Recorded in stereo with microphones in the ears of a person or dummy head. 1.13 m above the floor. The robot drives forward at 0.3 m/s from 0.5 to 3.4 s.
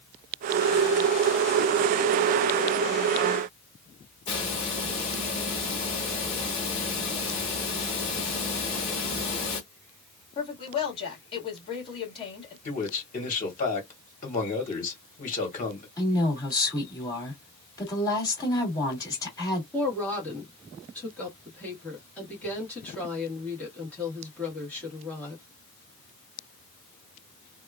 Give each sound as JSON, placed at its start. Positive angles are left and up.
{"t": 4.3, "sound": "a hiss", "side_deg": 25, "distance_m": 1.0}
{"t": 10.3, "sound": "a woman speaking", "side_deg": 30, "distance_m": 1.8}
{"t": 12.7, "sound": "a man speaking", "side_deg": 40, "distance_m": 1.6}
{"t": 16.0, "sound": "a woman speaking", "side_deg": 20, "distance_m": 2.0}
{"t": 19.7, "sound": "a woman speaking", "side_deg": 10, "distance_m": 1.4}